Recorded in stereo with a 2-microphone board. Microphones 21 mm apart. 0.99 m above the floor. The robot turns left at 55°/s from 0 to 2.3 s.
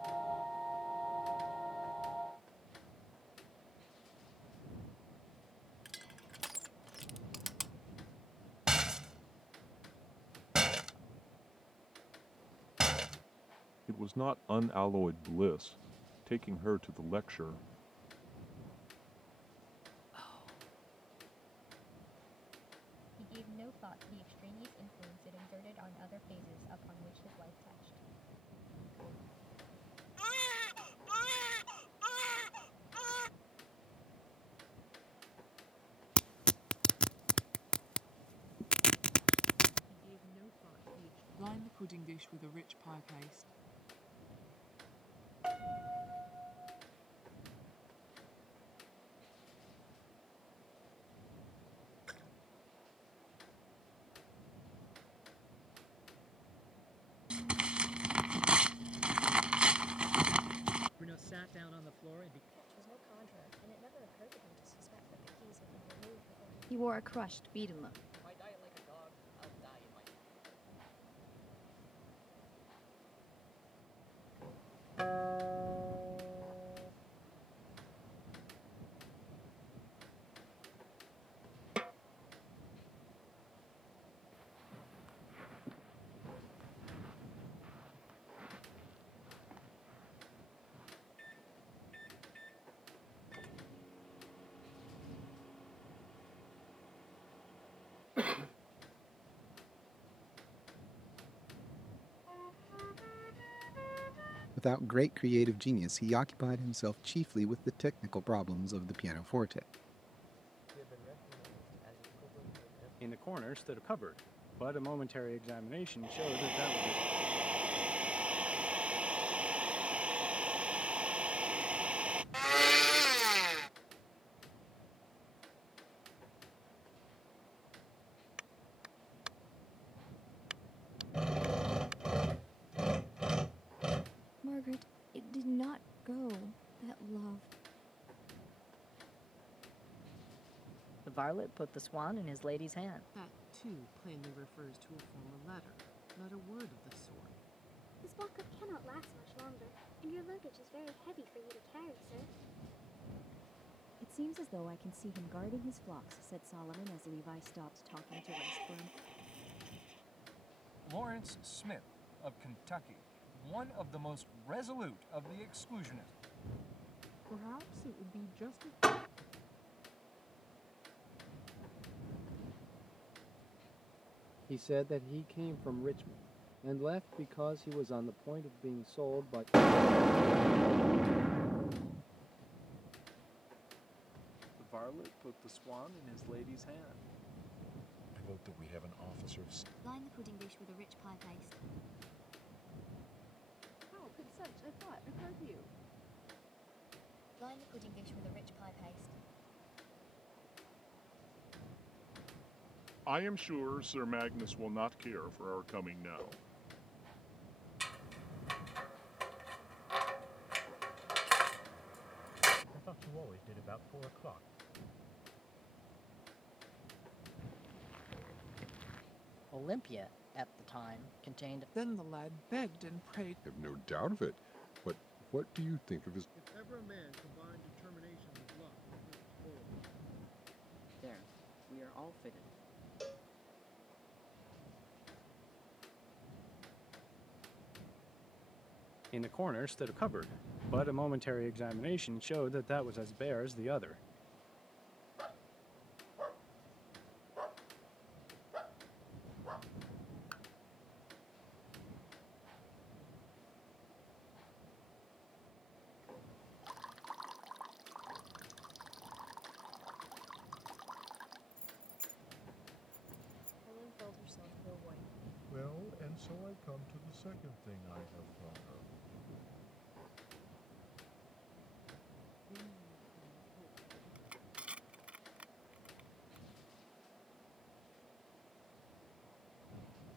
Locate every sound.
5.8 s crushing: 10° right (ahead or behind)
8.7 s a rattle: 35° right (ahead or behind)
13.9 s a man speaking: 60° right (ahead or behind)
20.1 s whispering: 55° left (ahead or behind)
23.2 s a woman speaking: 85° right
30.2 s a baby crying: 70° left (ahead or behind)
36.2 s tearing paper: 55° left (ahead or behind)
39.9 s a woman speaking: 60° left (ahead or behind)
41.4 s a woman speaking: 25° right (ahead or behind)
45.4 s a piano: 55° right (ahead or behind)
52.1 s a splash: 25° right (ahead or behind)
57.3 s tearing paper: 60° right (ahead or behind)
61.0 s a man speaking: 35° right (ahead or behind)
62.5 s a woman speaking: 15° right (ahead or behind)
66.7 s a woman speaking: 60° left (ahead or behind)
68.2 s a man speaking: 25° left (ahead or behind)
75.0 s a guitar: 20° right (ahead or behind)
81.8 s a snare drum: 50° right (ahead or behind)
84.3 s footsteps: centre (ahead or behind); by 91.0 s 80° right
91.2 s a microwave: 45° left (ahead or behind)
98.2 s a cough: 75° right (ahead or behind)
102.3 s a flute: 35° left (ahead or behind)
104.6 s a man speaking: 5° right (ahead or behind)
110.7 s a man speaking: 15° right (ahead or behind)
113.0 s a man speaking: 60° left (ahead or behind)
116.0 s a hair dryer: 70° right (ahead or behind)
122.3 s a blender: 15° left (ahead or behind)
128.4 s a clap: 50° right (ahead or behind)
131.1 s a drill: 30° right (ahead or behind)
134.4 s a woman speaking: 15° left (ahead or behind)
141.1 s a man speaking: 50° left (ahead or behind)
143.1 s a woman speaking: 30° left (ahead or behind)
148.0 s a woman speaking: centre (ahead or behind)
154.0 s a woman speaking: 10° right (ahead or behind)
157.9 s a bird: 45° right (ahead or behind)
160.9 s a man speaking: centre (ahead or behind)
167.3 s a woman speaking: 25° right (ahead or behind)
168.8 s a door slam: 30° left (ahead or behind)
174.5 s a man speaking: 55° right (ahead or behind)
179.5 s an explosion: 25° right (ahead or behind)
184.6 s a man speaking: 25° left (ahead or behind)
188.2 s a man speaking: 35° right (ahead or behind)
189.8 s a woman speaking: centre (ahead or behind)
193.9 s a woman speaking: 15° left (ahead or behind)
197.4 s a woman speaking: 25° left (ahead or behind)
203.1 s a man speaking: 50° right (ahead or behind)
206.2 s a whoosh: 60° left (ahead or behind)
207.8 s scissors: 10° right (ahead or behind)
212.7 s a man speaking: 80° left
217.4 s footsteps: 75° left (ahead or behind); by 219.0 s 80° left
219.5 s a man speaking: 30° left (ahead or behind)
221.8 s a woman speaking: 30° left (ahead or behind)
223.4 s a man speaking: 35° left (ahead or behind)
226.3 s a man speaking: 45° right (ahead or behind)
231.0 s a man speaking: 50° left (ahead or behind)
233.0 s a cowbell: 5° left (ahead or behind)
239.1 s a man speaking: 35° left (ahead or behind)
245.2 s a dog barking: 15° right (ahead or behind)
250.3 s tapping: 85° left
256.6 s dripping: 10° right (ahead or behind)
261.5 s keys jangling: 65° left (ahead or behind)
263.7 s a woman speaking: 45° right (ahead or behind)
265.5 s a man speaking: 25° left (ahead or behind)
272.5 s a woman speaking: 20° right (ahead or behind)
274.1 s crushing: 75° right (ahead or behind)